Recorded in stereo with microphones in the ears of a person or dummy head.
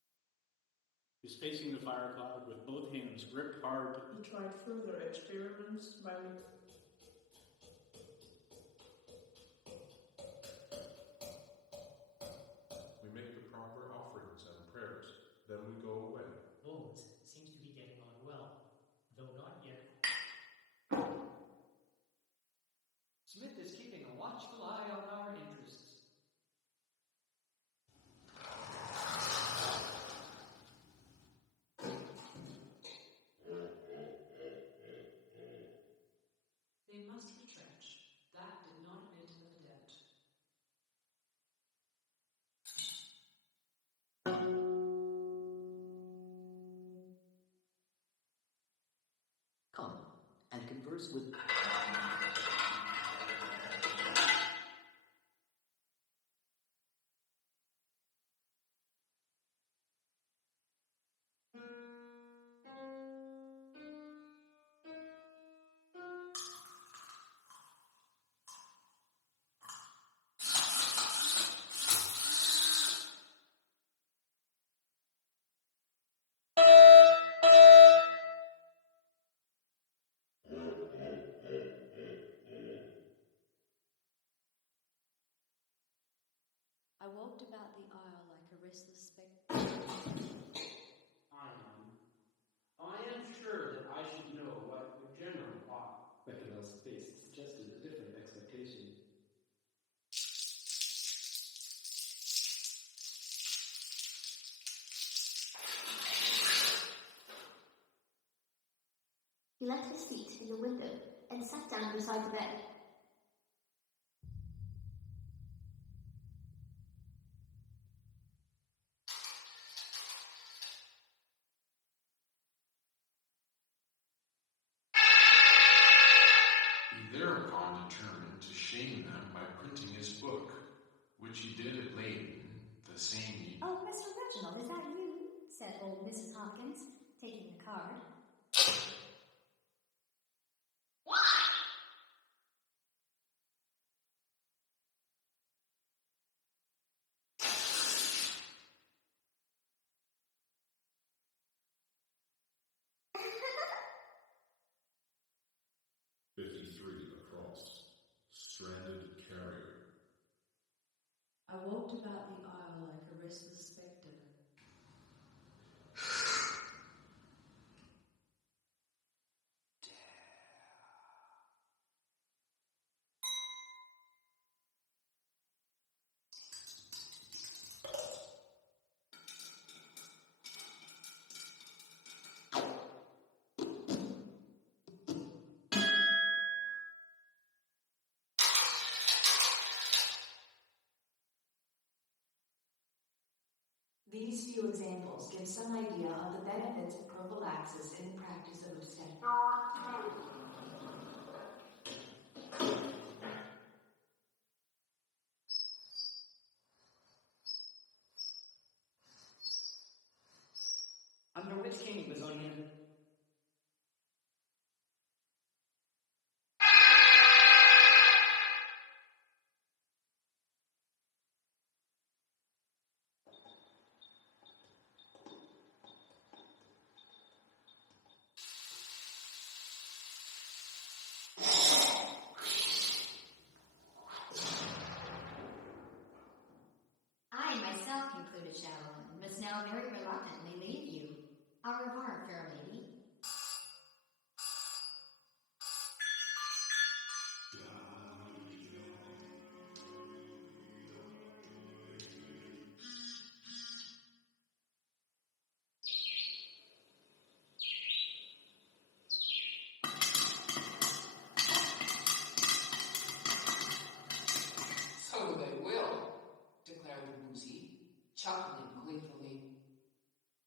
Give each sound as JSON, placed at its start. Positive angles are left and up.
{"t": 1.2, "sound": "a man speaking", "side_deg": 30, "distance_m": 0.7}
{"t": 4.1, "sound": "a woman speaking", "side_deg": 65, "distance_m": 1.5}
{"t": 6.4, "sound": "tapping", "side_deg": -10, "distance_m": 2.0}
{"t": 13.0, "sound": "a man speaking", "side_deg": 80, "distance_m": 0.9}
{"t": 16.6, "sound": "a man speaking", "side_deg": 60, "distance_m": 1.6}
{"t": 20.0, "sound": "tapping", "side_deg": -60, "distance_m": 0.5}
{"t": 23.3, "sound": "a man speaking", "side_deg": -30, "distance_m": 0.7}
{"t": 27.9, "sound": "a zipper", "side_deg": 40, "distance_m": 1.9}
{"t": 31.8, "sound": "a thud", "side_deg": 25, "distance_m": 1.8}
{"t": 33.4, "sound": "laughter", "side_deg": -60, "distance_m": 1.4}
{"t": 36.9, "sound": "a woman speaking", "side_deg": -65, "distance_m": 1.3}
{"t": 42.6, "sound": "a dropped coin", "side_deg": 15, "distance_m": 2.0}
{"t": 44.2, "sound": "a guitar", "side_deg": -15, "distance_m": 0.7}
{"t": 49.7, "sound": "a man speaking", "side_deg": 30, "distance_m": 0.6}
{"t": 51.3, "sound": "a rattle", "side_deg": 75, "distance_m": 1.0}
{"t": 61.5, "sound": "a piano", "side_deg": -45, "distance_m": 1.3}
{"t": 66.3, "sound": "chewing", "side_deg": -10, "distance_m": 0.8}
{"t": 70.4, "sound": "a drill", "side_deg": -20, "distance_m": 1.7}
{"t": 71.9, "sound": "a dropped coin", "side_deg": 40, "distance_m": 2.0}
{"t": 76.6, "sound": "a fire alarm", "side_deg": -35, "distance_m": 0.6}
{"t": 80.4, "sound": "laughter", "side_deg": 60, "distance_m": 1.6}
{"t": 87.0, "sound": "a woman speaking", "side_deg": 70, "distance_m": 0.6}
{"t": 89.5, "sound": "a thud", "side_deg": 20, "distance_m": 1.5}
{"t": 91.3, "sound": "a man speaking", "side_deg": 45, "distance_m": 1.5}
{"t": 96.3, "sound": "a man speaking", "side_deg": 10, "distance_m": 0.9}
{"t": 100.1, "sound": "crumpling", "side_deg": 0, "distance_m": 0.7}
{"t": 105.5, "sound": "tearing paper", "side_deg": -30, "distance_m": 1.6}
{"t": 109.6, "sound": "a woman speaking", "side_deg": -15, "distance_m": 0.7}
{"t": 114.2, "sound": "an explosion", "side_deg": -10, "distance_m": 0.9}
{"t": 119.1, "sound": "a camera shutter", "side_deg": 20, "distance_m": 1.8}
{"t": 124.9, "sound": "an alarm", "side_deg": 50, "distance_m": 0.7}
{"t": 126.9, "sound": "a man speaking", "side_deg": 65, "distance_m": 1.0}
{"t": 133.6, "sound": "a woman speaking", "side_deg": -15, "distance_m": 0.7}
{"t": 138.5, "sound": "tape being pulled", "side_deg": 30, "distance_m": 0.6}
{"t": 141.1, "sound": "a shout", "side_deg": -10, "distance_m": 2.0}
{"t": 147.4, "sound": "tearing paper", "side_deg": 40, "distance_m": 1.0}
{"t": 153.1, "sound": "a giggle", "side_deg": -15, "distance_m": 0.5}
{"t": 156.4, "sound": "a man speaking", "side_deg": -65, "distance_m": 0.7}
{"t": 161.5, "sound": "a woman speaking", "side_deg": -75, "distance_m": 1.3}
{"t": 164.6, "sound": "breathing", "side_deg": -5, "distance_m": 1.5}
{"t": 169.8, "sound": "whispering", "side_deg": 10, "distance_m": 0.7}
{"t": 173.2, "sound": "a clink", "side_deg": -30, "distance_m": 1.0}
{"t": 176.3, "sound": "scissors", "side_deg": -50, "distance_m": 0.6}
{"t": 179.1, "sound": "a pop", "side_deg": 40, "distance_m": 1.6}
{"t": 182.5, "sound": "tape being pulled", "side_deg": 65, "distance_m": 0.7}
{"t": 185.7, "sound": "a guitar", "side_deg": 0, "distance_m": 1.4}
{"t": 188.4, "sound": "a camera shutter", "side_deg": -40, "distance_m": 1.2}
{"t": 194.1, "sound": "a woman speaking", "side_deg": -60, "distance_m": 1.2}
{"t": 199.2, "sound": "a sliding door", "side_deg": 10, "distance_m": 0.7}
{"t": 205.5, "sound": "dishes clattering", "side_deg": -5, "distance_m": 1.2}
{"t": 211.3, "sound": "a man speaking", "side_deg": 20, "distance_m": 1.1}
{"t": 216.6, "sound": "an alarm", "side_deg": 25, "distance_m": 1.0}
{"t": 223.3, "sound": "keys jangling", "side_deg": 40, "distance_m": 0.8}
{"t": 228.4, "sound": "frying", "side_deg": 25, "distance_m": 1.0}
{"t": 231.4, "sound": "breathing", "side_deg": -65, "distance_m": 0.6}
{"t": 234.3, "sound": "an explosion", "side_deg": -50, "distance_m": 0.9}
{"t": 237.3, "sound": "a woman speaking", "side_deg": 10, "distance_m": 2.0}
{"t": 243.2, "sound": "a doorbell", "side_deg": 70, "distance_m": 0.5}
{"t": 246.0, "sound": "a doorbell", "side_deg": 15, "distance_m": 1.1}
{"t": 247.5, "sound": "singing", "side_deg": -45, "distance_m": 0.6}
{"t": 252.8, "sound": "a phone buzzing", "side_deg": 10, "distance_m": 0.8}
{"t": 255.8, "sound": "a bird", "side_deg": 15, "distance_m": 0.9}
{"t": 259.8, "sound": "a pop", "side_deg": 30, "distance_m": 0.5}
{"t": 265.0, "sound": "a woman speaking", "side_deg": 35, "distance_m": 2.0}